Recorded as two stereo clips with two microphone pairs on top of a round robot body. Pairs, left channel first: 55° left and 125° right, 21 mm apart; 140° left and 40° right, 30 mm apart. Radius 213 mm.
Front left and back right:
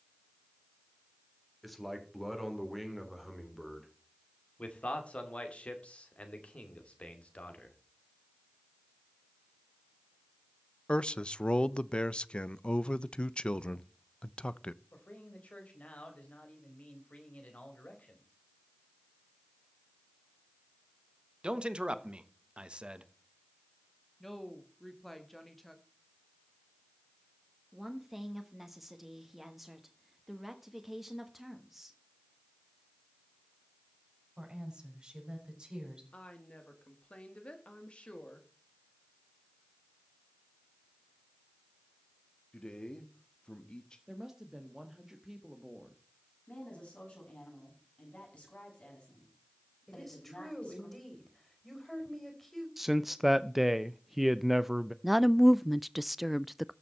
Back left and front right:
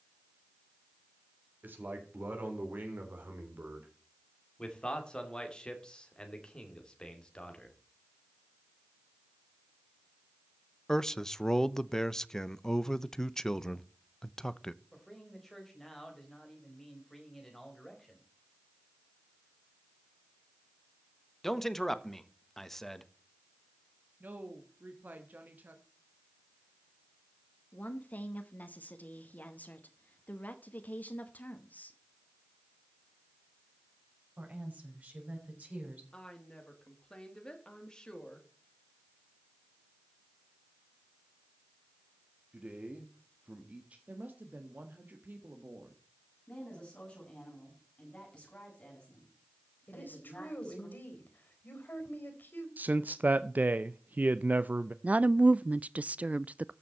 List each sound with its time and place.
1.6 s a man speaking: 30° right, 3.5 m
4.6 s a man speaking: 80° left, 2.5 m
10.9 s a man speaking: 80° left, 0.7 m
14.9 s a man speaking: 60° left, 3.5 m
21.4 s a man speaking: 145° right, 1.5 m
24.2 s a woman speaking: 25° right, 1.7 m
27.7 s a woman speaking: 155° left, 1.3 m
34.4 s a woman speaking: 70° right, 5 m
36.1 s a woman speaking: 80° left, 2.5 m
42.5 s a man speaking: 5° left, 1.5 m
44.1 s a woman speaking: 50° right, 1.8 m
46.5 s a woman speaking: 85° left, 7 m
49.9 s a woman speaking: 135° left, 4 m
52.8 s a man speaking: 45° right, 0.6 m
55.0 s a woman speaking: 40° right, 0.5 m